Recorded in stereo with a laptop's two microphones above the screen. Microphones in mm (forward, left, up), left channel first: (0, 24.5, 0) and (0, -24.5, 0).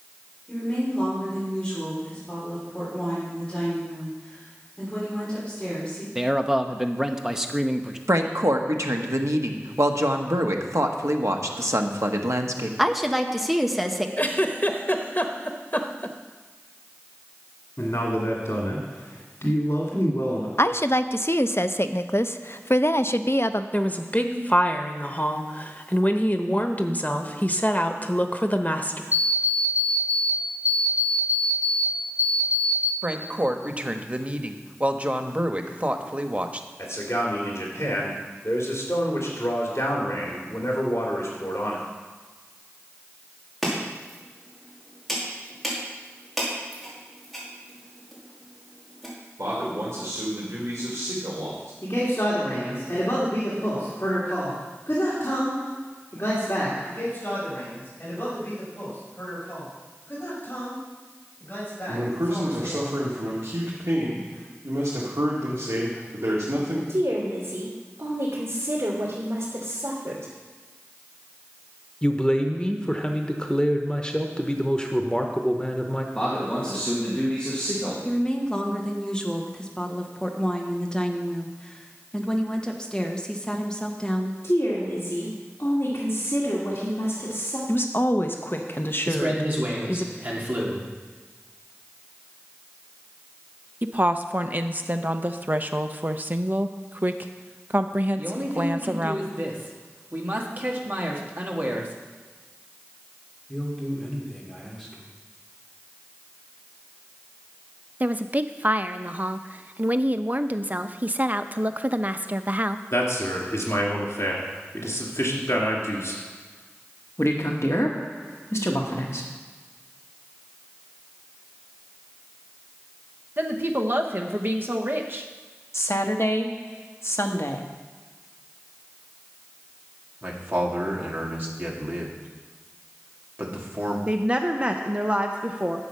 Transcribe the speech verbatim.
He remained longer than usual with his bottle of port wine in the dining room, and when he went upstairs, he... The air above had been rent by screaming... Frank Court returned to the meeting, while John Berwick thoughtfully watched the sun-flooded landscape. I should like to see you, says he. And now that I've done it, do you love me well enough? I should like to see you, says Saint Nicholas, for then I should be of a... There was a big fire in the hall, and when he had warmed himself, he set out to look for the master. Frank Court returned to the meeting, while John Berwick thoughtfully watched. At Sagami in Japan, there is a stone which draws down rain whenever water is poured on it. Father once assumed the duties of signal. He gave star the reins, and above the beat of pulse, heard her call. Good luck, Tom. He glanced back. He gave star the reins, and above the beat of pulse, heard her call. Good luck, Tom. He glanced back. When persons are suffering from acute pain, you must have heard them say that there is nothing... Dear Lizzie, only consider what he must have suffered. You blame me for having declared myself to be the most remarkable man of my... Father once assumed the duties of signal. He remained longer than usual with his bottle of port wine in the dining room, and when he went upstairs, he sat himself down. Dear Lizzie, only consider what he must have suffered. He was always quick and assured. He spread his wings a... and flew. He paused for an instant on the threshold for a single, quick, comprehensive glance around. The only thing we can do is this. We must catch Myers unawares. He'll do anything I ask him. There was a big fire in the hall, and when he had warmed himself, he set out to look for the master of the house. That, sir, is my own affair. It is sufficient that I do. Would you come nearer, Mister Waffanax? Then the people love him for being so rich. Saturday, Sunday. My father and Ernest yet lived, but the form... They'd never met in their lives before.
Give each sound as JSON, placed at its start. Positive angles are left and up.
{"t": 0.5, "sound": "a woman speaking", "side_deg": 20, "distance_m": 3.5}
{"t": 6.2, "sound": "a man speaking", "side_deg": -10, "distance_m": 0.6}
{"t": 8.1, "sound": "a woman speaking", "side_deg": -80, "distance_m": 1.1}
{"t": 12.8, "sound": "a woman speaking", "side_deg": -5, "distance_m": 0.7}
{"t": 14.2, "sound": "a giggle", "side_deg": 40, "distance_m": 0.8}
{"t": 17.8, "sound": "a man speaking", "side_deg": 80, "distance_m": 1.8}
{"t": 20.6, "sound": "a woman speaking", "side_deg": 60, "distance_m": 0.5}
{"t": 23.7, "sound": "a woman speaking", "side_deg": 35, "distance_m": 0.9}
{"t": 29.1, "sound": "an alarm clock", "side_deg": -35, "distance_m": 1.5}
{"t": 33.0, "sound": "a woman speaking", "side_deg": -30, "distance_m": 1.0}
{"t": 36.8, "sound": "a man speaking", "side_deg": 75, "distance_m": 2.5}
{"t": 43.6, "sound": "chopping", "side_deg": 0, "distance_m": 2.5}
{"t": 49.4, "sound": "a man speaking", "side_deg": -80, "distance_m": 2.5}
{"t": 51.8, "sound": "a man speaking", "side_deg": 60, "distance_m": 2.5}
{"t": 56.9, "sound": "a man speaking", "side_deg": 40, "distance_m": 5.5}
{"t": 61.9, "sound": "a man speaking", "side_deg": -80, "distance_m": 2.0}
{"t": 66.9, "sound": "a woman speaking", "side_deg": -70, "distance_m": 2.5}
{"t": 72.0, "sound": "a man speaking", "side_deg": 20, "distance_m": 1.0}
{"t": 76.2, "sound": "a man speaking", "side_deg": 20, "distance_m": 1.7}
{"t": 78.0, "sound": "a woman speaking", "side_deg": 15, "distance_m": 1.2}
{"t": 84.4, "sound": "a woman speaking", "side_deg": 65, "distance_m": 2.0}
{"t": 87.7, "sound": "a woman speaking", "side_deg": 45, "distance_m": 0.6}
{"t": 89.0, "sound": "a man speaking", "side_deg": -40, "distance_m": 2.5}
{"t": 93.8, "sound": "a woman speaking", "side_deg": -35, "distance_m": 0.6}
{"t": 98.2, "sound": "a man speaking", "side_deg": -40, "distance_m": 1.6}
{"t": 103.5, "sound": "a man speaking", "side_deg": 0, "distance_m": 2.5}
{"t": 108.0, "sound": "a woman speaking", "side_deg": -35, "distance_m": 0.6}
{"t": 112.9, "sound": "a man speaking", "side_deg": 75, "distance_m": 2.5}
{"t": 117.2, "sound": "a man speaking", "side_deg": 65, "distance_m": 1.3}
{"t": 123.4, "sound": "a woman speaking", "side_deg": -45, "distance_m": 1.0}
{"t": 125.7, "sound": "a woman speaking", "side_deg": 65, "distance_m": 1.1}
{"t": 130.2, "sound": "a man speaking", "side_deg": -40, "distance_m": 1.8}
{"t": 134.1, "sound": "a woman speaking", "side_deg": -25, "distance_m": 0.6}